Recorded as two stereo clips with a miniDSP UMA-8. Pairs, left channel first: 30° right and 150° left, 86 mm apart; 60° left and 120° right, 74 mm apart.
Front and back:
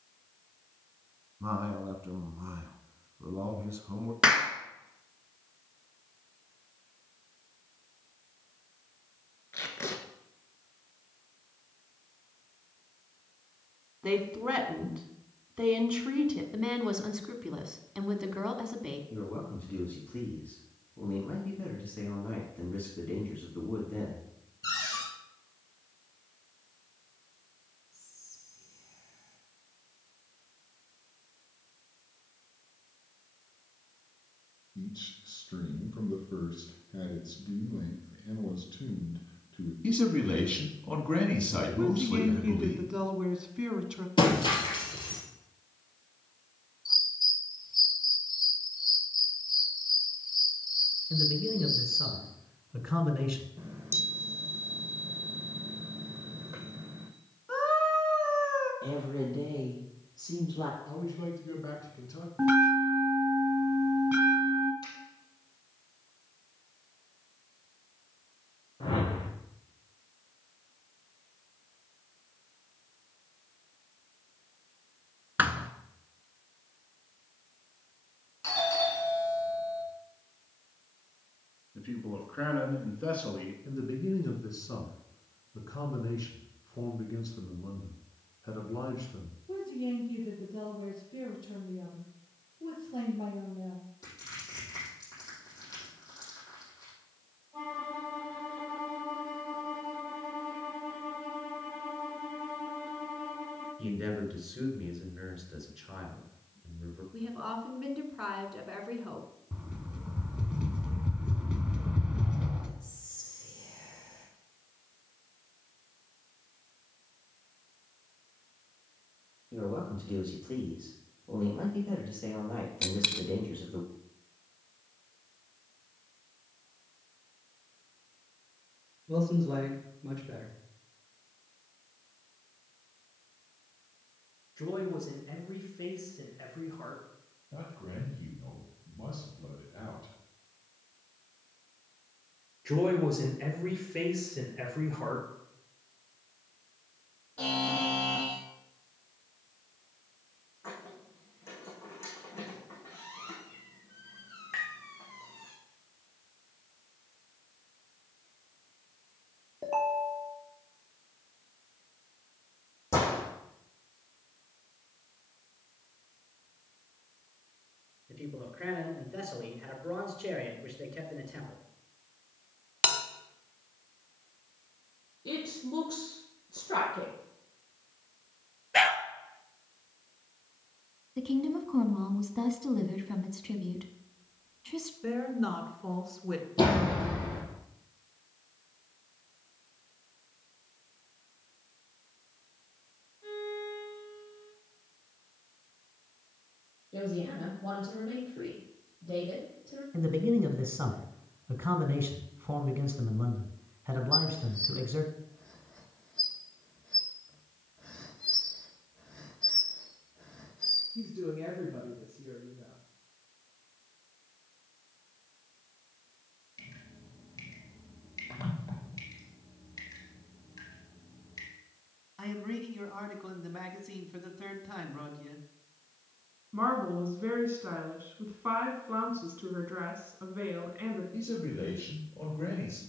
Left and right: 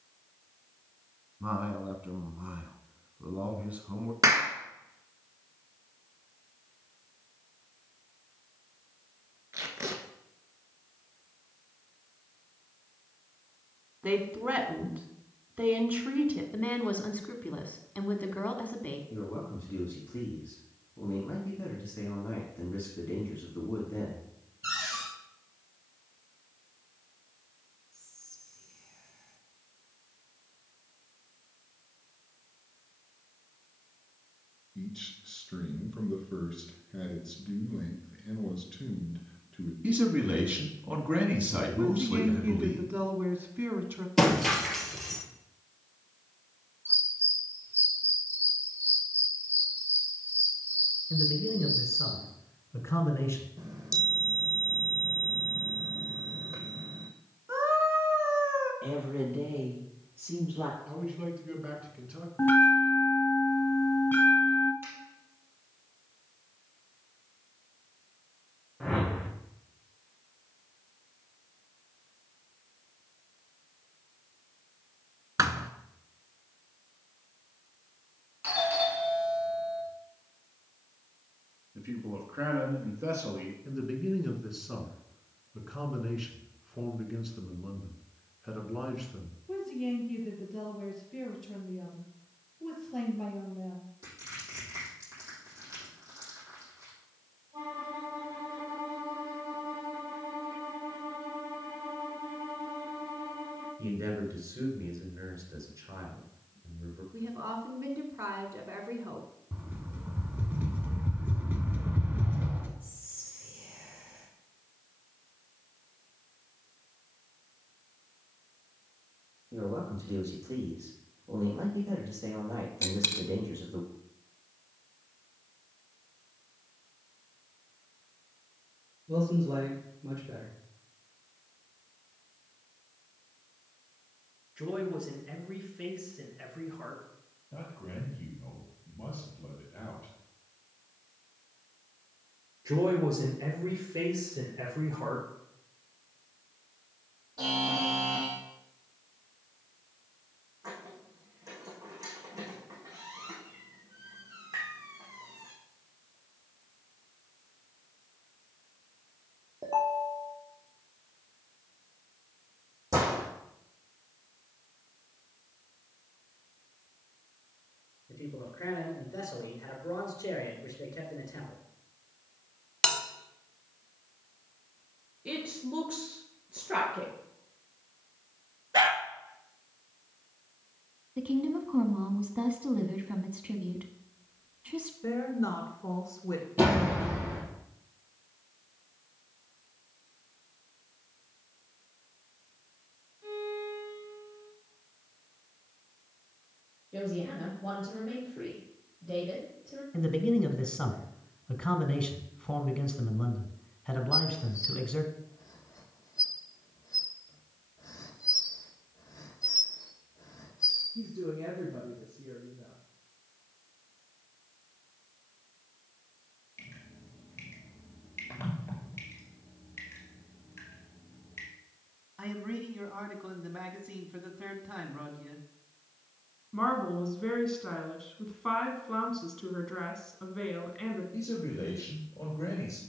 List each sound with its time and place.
1.4 s a man speaking: 175° right, 1.6 m
4.2 s a clap: 130° right, 1.4 m
9.5 s tape being pulled: 85° right, 1.2 m
14.0 s a woman speaking: 145° right, 1.5 m
16.5 s a woman speaking: 80° left, 1.1 m
19.1 s a man speaking: 20° left, 1.7 m
24.6 s a cupboard door: 70° right, 5 m
27.9 s whispering: 20° right, 2.0 m
34.8 s a man speaking: 25° right, 2.5 m
39.8 s a man speaking: 90° right, 1.8 m
41.8 s a woman speaking: 140° right, 1.3 m
44.2 s breaking glass: 25° right, 2.5 m
46.9 s a bird: 65° right, 3 m
51.1 s a man speaking: 75° left, 1.7 m
53.6 s a chime: 145° right, 1.5 m
57.5 s a scream: 100° right, 2.5 m
58.8 s a woman speaking: 65° right, 4.5 m
60.9 s a man speaking: 55° right, 2.5 m
62.4 s a bell: 90° left, 1.5 m
64.8 s a finger snap: 65° right, 3.5 m
68.8 s a whoosh: 30° right, 2 m
75.4 s a thud: 145° right, 0.7 m
78.4 s a doorbell: 70° right, 3 m
81.8 s a man speaking: 100° right, 2 m
83.7 s a man speaking: 40° right, 1.9 m
89.5 s a woman speaking: 25° right, 3.5 m
94.0 s crushing: 75° right, 5 m
97.5 s a violin: 100° right, 5.5 m
103.8 s a man speaking: 125° right, 3 m
107.1 s a woman speaking: 125° right, 1.8 m
109.5 s a rattle: 140° right, 1.2 m
112.8 s whispering: 55° right, 4.5 m
119.5 s a man speaking: 95° right, 3.5 m
122.8 s a dropped coin: 45° left, 0.7 m
129.1 s a man speaking: 120° right, 3 m
134.6 s a man speaking: 50° right, 2.5 m
137.5 s a man speaking: 5° right, 4 m
142.7 s a man speaking: 115° right, 4 m
147.4 s a buzzer: 100° right, 4.5 m
150.6 s a squeak: 85° right, 5 m
154.5 s tapping: 115° right, 4 m
159.6 s a ringtone: 120° right, 2 m
162.9 s a gunshot: 85° right, 6 m
168.1 s a man speaking: 55° left, 2 m
172.8 s a bell: 120° left, 1.1 m
175.2 s a woman speaking: 50° right, 3 m
178.7 s a dog barking: 120° right, 1.1 m
181.2 s a woman speaking: 115° right, 1.1 m
185.0 s a woman speaking: 60° left, 1.8 m
186.6 s a door slam: 60° right, 4.5 m
193.2 s a violin: 75° right, 4 m
196.9 s a woman speaking: 40° right, 3.5 m
199.9 s a man speaking: 125° left, 1.2 m
204.1 s dishes clattering: 45° left, 1.7 m
210.9 s a woman speaking: 135° right, 3.5 m
216.6 s dripping: 5° left, 2.5 m
222.2 s a man speaking: 110° right, 1.5 m
226.5 s a woman speaking: 135° left, 1.7 m
231.1 s a man speaking: 20° left, 2.5 m